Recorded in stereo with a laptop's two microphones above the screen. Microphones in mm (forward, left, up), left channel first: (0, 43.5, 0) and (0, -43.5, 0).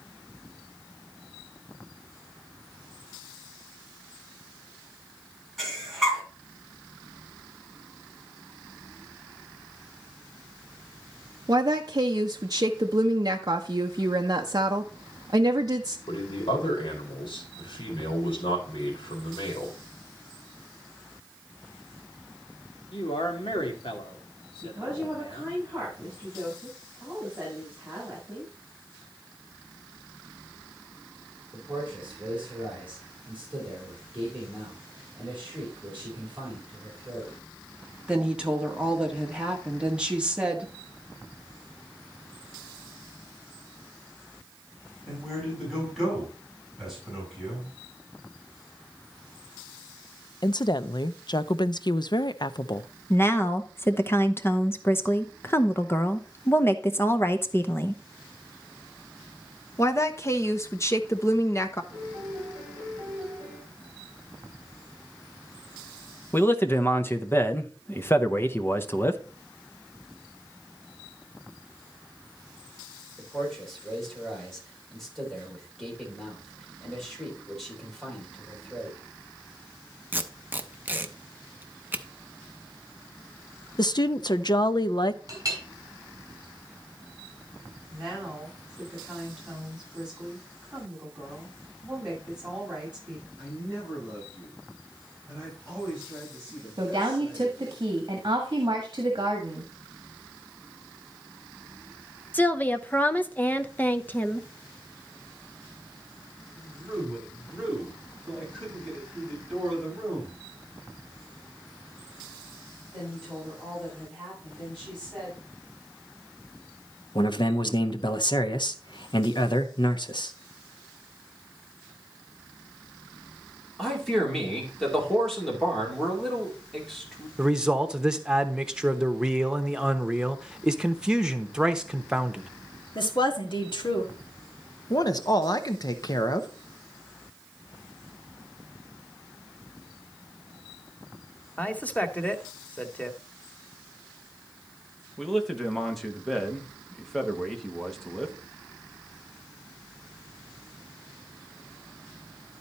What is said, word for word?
Why that cayuse would shake the blooming neck off you if you were in that saddle, I never did s- But in the other animals, the female was not made from the male. You are a merry fellow. Because you have a kind heart, Mister Joseph. All the Edmonds have, I think. The portress raised her eyes and stood there with gaping mouth and a shriek which she confined to her throat. Then he told her all that had happened, and she said, "And where did the goat go?" asked Pinocchio. Incidentally, Jakubinski was very affable. "Now," said the kind tones briskly, "come, little girl, we'll make this all right speedily." Why that cayuse would shake the blooming neck off. We lifted him onto the bed. A featherweight he was to lift. The portress raised her eyes and stood there with gaping mouth and a shriek which she confined to her throat. The students are jolly like... "Now," said the kind tones briskly, "come, little girl, we'll make this all right speedily." I never loved you, and I've always tried to see the So best down he took the key, and off he marched to the garden. Sylvia promised and thanked him. It grew and it grew, so I couldn't get it through the door of the room. Then he told her all that had happened, and she said, "One of them was named Belisarius, and the other Narcissus." I fear me that the horse and the barn were a little extreme. The result of this admixture of the real and the unreal is confusion thrice confounded. This was indeed true. One is all I can take care of. "I suspected it," said Tip. We lifted him onto the bed. A featherweight he was to lift.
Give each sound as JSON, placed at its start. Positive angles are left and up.
{"t": 5.6, "sound": "breathing", "side_deg": 5, "distance_m": 2.5}
{"t": 11.5, "sound": "a woman speaking", "side_deg": -45, "distance_m": 0.6}
{"t": 16.1, "sound": "a man speaking", "side_deg": 70, "distance_m": 2.5}
{"t": 22.9, "sound": "a man speaking", "side_deg": 80, "distance_m": 1.9}
{"t": 24.6, "sound": "a woman speaking", "side_deg": -20, "distance_m": 6.5}
{"t": 31.5, "sound": "a man speaking", "side_deg": -15, "distance_m": 3.5}
{"t": 38.1, "sound": "a woman speaking", "side_deg": -10, "distance_m": 1.5}
{"t": 45.1, "sound": "a man speaking", "side_deg": 0, "distance_m": 6.0}
{"t": 50.4, "sound": "a woman speaking", "side_deg": 55, "distance_m": 0.5}
{"t": 53.1, "sound": "a woman speaking", "side_deg": 30, "distance_m": 0.7}
{"t": 59.8, "sound": "a woman speaking", "side_deg": 35, "distance_m": 0.9}
{"t": 61.9, "sound": "a piano", "side_deg": -10, "distance_m": 6.0}
{"t": 66.3, "sound": "a man speaking", "side_deg": 25, "distance_m": 0.8}
{"t": 73.2, "sound": "a man speaking", "side_deg": 5, "distance_m": 3.5}
{"t": 80.1, "sound": "tape being pulled", "side_deg": -20, "distance_m": 0.6}
{"t": 83.8, "sound": "a woman speaking", "side_deg": 55, "distance_m": 0.5}
{"t": 85.3, "sound": "a clink", "side_deg": -40, "distance_m": 3.0}
{"t": 87.9, "sound": "a woman speaking", "side_deg": -10, "distance_m": 6.5}
{"t": 93.4, "sound": "a man speaking", "side_deg": -20, "distance_m": 7.5}
{"t": 96.8, "sound": "a woman speaking", "side_deg": -50, "distance_m": 1.7}
{"t": 102.3, "sound": "a woman speaking", "side_deg": 20, "distance_m": 0.6}
{"t": 106.5, "sound": "a man speaking", "side_deg": -5, "distance_m": 6.0}
{"t": 112.9, "sound": "a woman speaking", "side_deg": -15, "distance_m": 7.0}
{"t": 117.2, "sound": "a man speaking", "side_deg": 60, "distance_m": 1.1}
{"t": 123.8, "sound": "a man speaking", "side_deg": 5, "distance_m": 2.5}
{"t": 127.4, "sound": "a man speaking", "side_deg": -10, "distance_m": 1.0}
{"t": 132.9, "sound": "a woman speaking", "side_deg": 65, "distance_m": 1.5}
{"t": 134.9, "sound": "a man speaking", "side_deg": 50, "distance_m": 0.9}
{"t": 141.6, "sound": "a man speaking", "side_deg": 15, "distance_m": 1.4}
{"t": 145.2, "sound": "a man speaking", "side_deg": 5, "distance_m": 1.1}